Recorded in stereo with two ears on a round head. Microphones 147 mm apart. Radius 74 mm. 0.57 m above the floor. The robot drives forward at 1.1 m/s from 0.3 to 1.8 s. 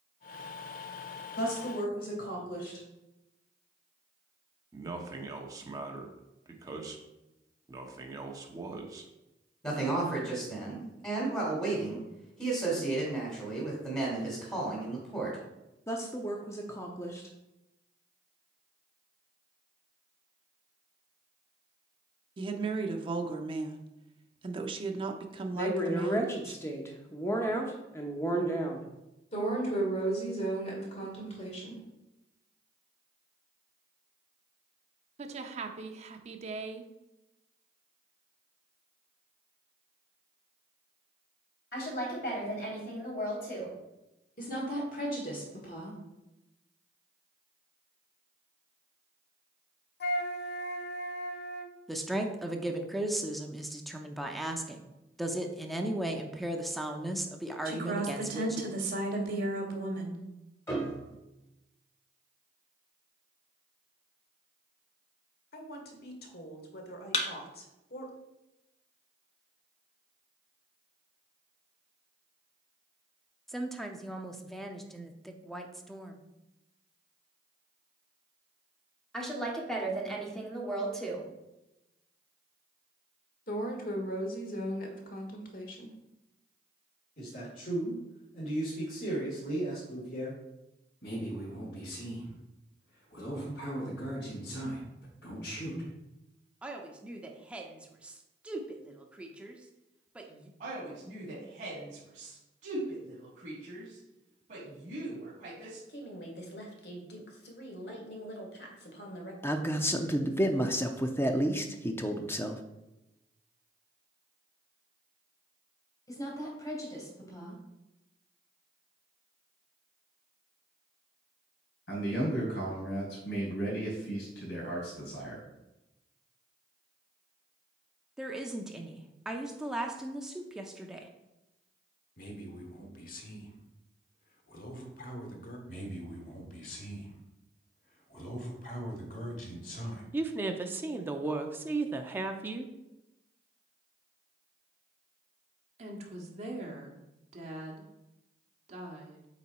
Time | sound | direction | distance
1.4 | a woman speaking | 70° left (ahead or behind) | 3.5 m
4.7 | a man speaking | 20° right (ahead or behind) | 0.9 m
9.6 | a man speaking | 20° left (ahead or behind) | 1.9 m
15.9 | a woman speaking | 15° left (ahead or behind) | 0.8 m
22.4 | a woman speaking | 30° right (ahead or behind) | 0.8 m
25.5 | a woman speaking | 15° left (ahead or behind) | 0.9 m
29.3 | a woman speaking | 40° left (ahead or behind) | 2.5 m
35.2 | a woman speaking | 40° right (ahead or behind) | 0.7 m
41.7 | a woman speaking | 55° left (ahead or behind) | 3.5 m
44.4 | a woman speaking | 50° left (ahead or behind) | 1.7 m
50.0 | a flute | 65° left (ahead or behind) | 0.8 m
51.9 | a woman speaking | centre (ahead or behind) | 0.6 m
57.6 | a woman speaking | 65° right (ahead or behind) | 2 m
60.7 | a piano | 15° left (ahead or behind) | 1.7 m
65.5 | a woman speaking | 65° left (ahead or behind) | 1.6 m
67.1 | a thud | 40° left (ahead or behind) | 1.0 m
73.5 | a woman speaking | centre (ahead or behind) | 0.7 m
79.1 | a woman speaking | centre (ahead or behind) | 1.4 m
83.5 | a woman speaking | 55° left (ahead or behind) | 1.5 m
87.2 | a man speaking | 50° left (ahead or behind) | 2 m
91.0 | a man speaking | 70° left (ahead or behind) | 3.5 m
96.6 | a woman speaking | 10° right (ahead or behind) | 0.9 m
100.6 | a woman speaking | 50° right (ahead or behind) | 3 m
105.9 | a woman speaking | 70° left (ahead or behind) | 2.0 m
109.4 | a man speaking | 15° left (ahead or behind) | 0.6 m
116.1 | a woman speaking | 20° left (ahead or behind) | 3 m
121.9 | a man speaking | 70° left (ahead or behind) | 4 m
128.2 | a woman speaking | 5° right (ahead or behind) | 0.6 m
132.2 | a man speaking | 55° left (ahead or behind) | 1.4 m
135.7 | a man speaking | 50° left (ahead or behind) | 2 m
140.1 | a woman speaking | 15° right (ahead or behind) | 0.6 m
145.8 | a woman speaking | 45° right (ahead or behind) | 1.6 m